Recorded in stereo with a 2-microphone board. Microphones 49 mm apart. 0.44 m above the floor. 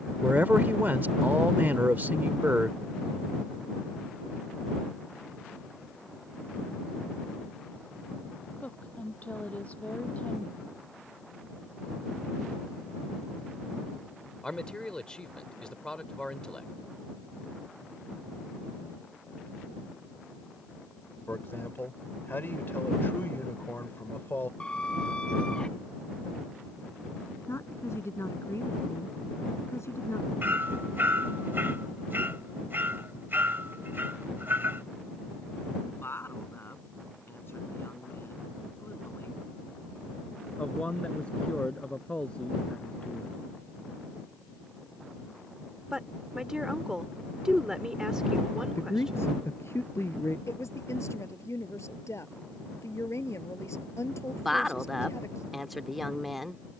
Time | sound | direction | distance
0.2 | a man speaking | 45° right (ahead or behind) | ?
8.6 | a woman speaking | 30° left (ahead or behind) | ?
14.4 | a man speaking | 20° left (ahead or behind) | ?
21.3 | a man speaking | 50° left (ahead or behind) | ?
24.6 | a squeak | 20° left (ahead or behind) | ?
27.5 | a woman speaking | 75° left (ahead or behind) | ?
30.4 | hammering | 50° right (ahead or behind) | ?
36.0 | a woman speaking | 60° left (ahead or behind) | ?
40.6 | a man speaking | 25° left (ahead or behind) | ?
45.9 | a woman speaking | 15° right (ahead or behind) | ?
48.8 | a man speaking | 65° left (ahead or behind) | ?
50.5 | a woman speaking | 85° left | ?
54.5 | a woman speaking | centre (ahead or behind) | ?